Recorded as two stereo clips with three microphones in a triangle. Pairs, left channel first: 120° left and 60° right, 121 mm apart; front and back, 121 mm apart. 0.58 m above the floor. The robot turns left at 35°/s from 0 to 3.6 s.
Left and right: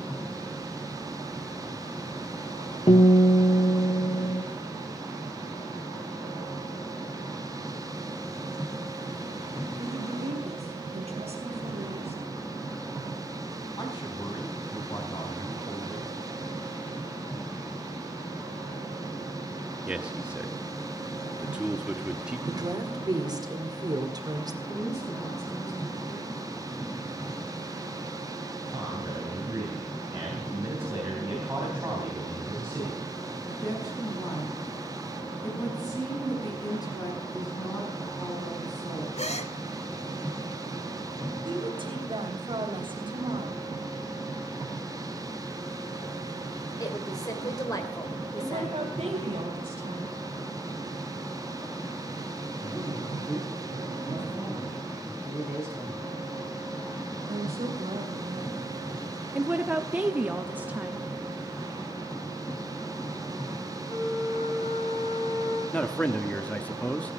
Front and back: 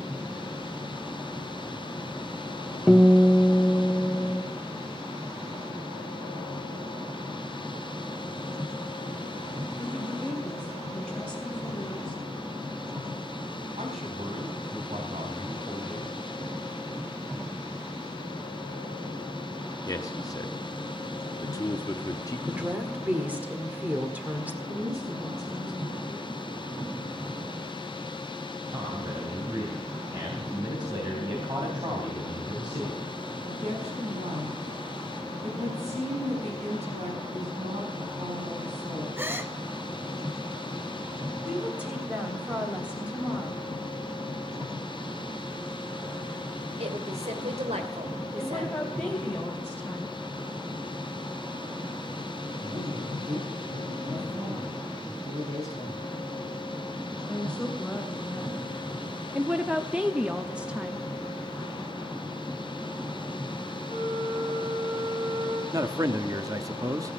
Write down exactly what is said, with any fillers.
Yes, he said. The tools which would teach the draft beast in the field turns the police department. Tom read and agreed, and minutes later they caught a trolley going to the city. Dexter right. It would seem that the intellect is not the heart of the soul. We will take that for our lesson tomorrow. It would be simply delightful. What about baby all this time? I'm so glad. And what about baby all this time? Not a friend of yours, I suppose.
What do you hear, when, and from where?
2.9 s a guitar: 95° left, 1.2 m; by 4.4 s 70° left, 1.2 m
9.8 s a woman speaking: 85° right, 3 m
13.8 s a man speaking: 170° left, 4 m
19.9 s a man speaking: 10° left, 0.7 m
22.5 s a woman speaking: 105° right, 2.0 m
24.7 s a woman speaking: 155° right, 10 m
28.7 s a man speaking: 130° right, 4 m
33.4 s a woman speaking: 175° left, 7 m
39.2 s a gasp: 110° left, 1.0 m
41.4 s a woman speaking: 105° right, 3 m
46.8 s a woman speaking: 175° left, 2 m
48.4 s a woman speaking: 75° right, 2.0 m
52.5 s a man speaking: 155° right, 9 m
57.3 s a woman speaking: 80° right, 3 m
59.4 s a woman speaking: 115° right, 0.8 m
63.9 s a flute: straight behind, 6 m
65.7 s a man speaking: 175° right, 0.7 m